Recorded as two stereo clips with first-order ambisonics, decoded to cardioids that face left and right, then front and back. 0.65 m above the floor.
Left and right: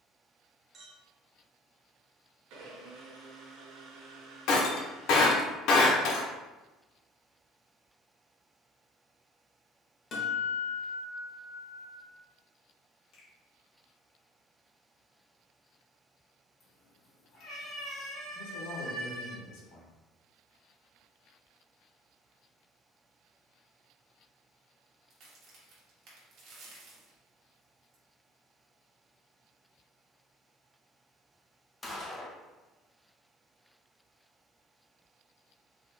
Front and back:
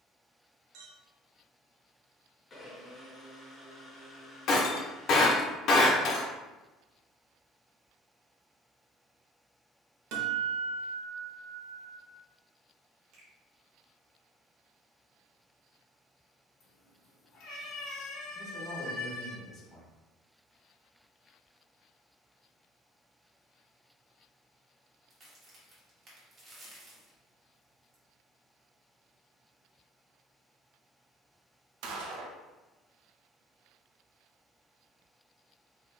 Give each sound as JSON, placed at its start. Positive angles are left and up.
{"t": 0.7, "sound": "a clink", "azimuth_deg": -155, "distance_m": 0.8}
{"t": 2.5, "sound": "a blender", "azimuth_deg": -70, "distance_m": 1.1}
{"t": 4.5, "sound": "breaking glass", "azimuth_deg": 50, "distance_m": 0.7}
{"t": 10.1, "sound": "a guitar", "azimuth_deg": 150, "distance_m": 1.0}
{"t": 13.1, "sound": "a finger snap", "azimuth_deg": 135, "distance_m": 1.3}
{"t": 16.6, "sound": "a cat meowing", "azimuth_deg": 45, "distance_m": 1.9}
{"t": 18.4, "sound": "a man speaking", "azimuth_deg": 80, "distance_m": 1.6}
{"t": 25.1, "sound": "a crack", "azimuth_deg": -125, "distance_m": 1.2}
{"t": 31.8, "sound": "a gunshot", "azimuth_deg": 170, "distance_m": 0.6}